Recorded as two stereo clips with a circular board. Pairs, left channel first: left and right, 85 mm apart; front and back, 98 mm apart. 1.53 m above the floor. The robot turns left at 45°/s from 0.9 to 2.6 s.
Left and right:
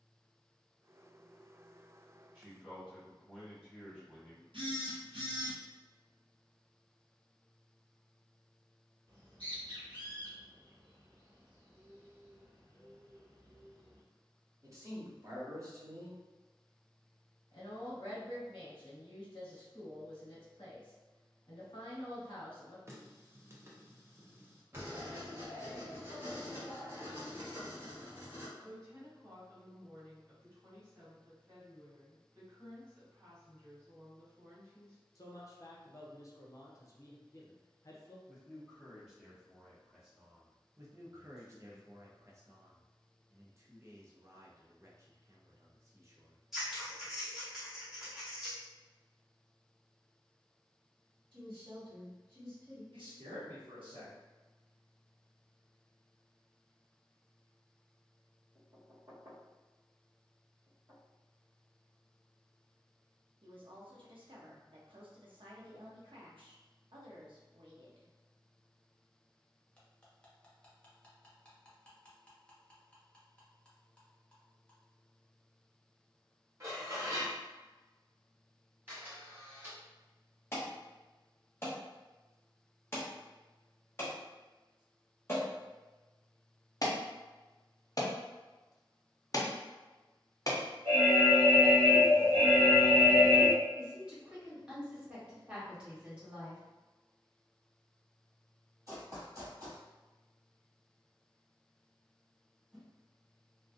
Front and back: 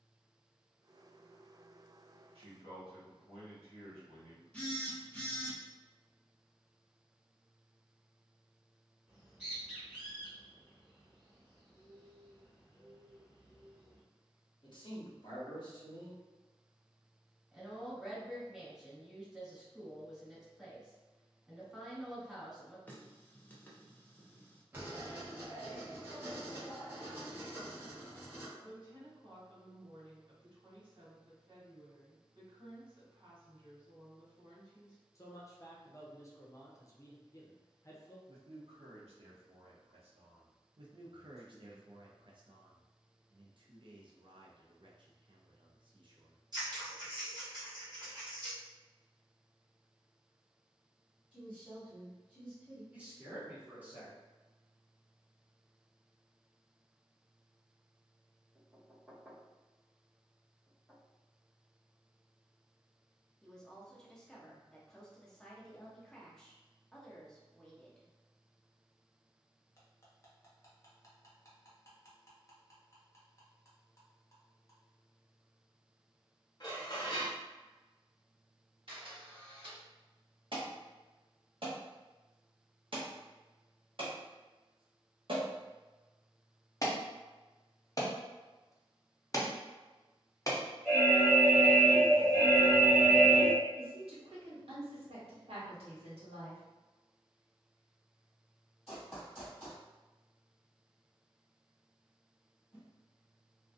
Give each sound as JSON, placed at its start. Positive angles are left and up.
{"t": 2.4, "sound": "a man speaking", "azimuth_deg": -160, "distance_m": 1.3}
{"t": 4.5, "sound": "a phone buzzing", "azimuth_deg": -75, "distance_m": 0.7}
{"t": 9.1, "sound": "a bird", "azimuth_deg": -95, "distance_m": 1.4}
{"t": 14.6, "sound": "a man speaking", "azimuth_deg": -35, "distance_m": 0.9}
{"t": 17.5, "sound": "a woman speaking", "azimuth_deg": 95, "distance_m": 1.2}
{"t": 22.9, "sound": "a running tap", "azimuth_deg": -60, "distance_m": 0.6}
{"t": 24.7, "sound": "writing", "azimuth_deg": -130, "distance_m": 1.0}
{"t": 28.6, "sound": "a woman speaking", "azimuth_deg": -145, "distance_m": 1.2}
{"t": 35.1, "sound": "a man speaking", "azimuth_deg": 50, "distance_m": 0.6}
{"t": 38.3, "sound": "a man speaking", "azimuth_deg": -175, "distance_m": 0.9}
{"t": 40.8, "sound": "a man speaking", "azimuth_deg": -145, "distance_m": 0.5}
{"t": 46.5, "sound": "scissors", "azimuth_deg": -175, "distance_m": 1.3}
{"t": 51.3, "sound": "a woman speaking", "azimuth_deg": -90, "distance_m": 1.4}
{"t": 52.9, "sound": "a man speaking", "azimuth_deg": -105, "distance_m": 1.1}
{"t": 58.5, "sound": "knocking", "azimuth_deg": -110, "distance_m": 1.0}
{"t": 63.4, "sound": "a woman speaking", "azimuth_deg": -85, "distance_m": 0.8}
{"t": 69.8, "sound": "cutlery clinking", "azimuth_deg": 25, "distance_m": 0.8}
{"t": 76.6, "sound": "dishes clattering", "azimuth_deg": -40, "distance_m": 1.0}
{"t": 78.9, "sound": "a camera shutter", "azimuth_deg": -155, "distance_m": 1.2}
{"t": 80.5, "sound": "an alarm", "azimuth_deg": 150, "distance_m": 0.9}
{"t": 86.8, "sound": "an alarm", "azimuth_deg": 50, "distance_m": 0.6}
{"t": 90.8, "sound": "an alarm", "azimuth_deg": -90, "distance_m": 1.2}
{"t": 93.8, "sound": "a woman speaking", "azimuth_deg": -170, "distance_m": 1.2}
{"t": 98.9, "sound": "running footsteps", "azimuth_deg": -95, "distance_m": 2.0}
{"t": 102.7, "sound": "a whoosh", "azimuth_deg": -15, "distance_m": 1.6}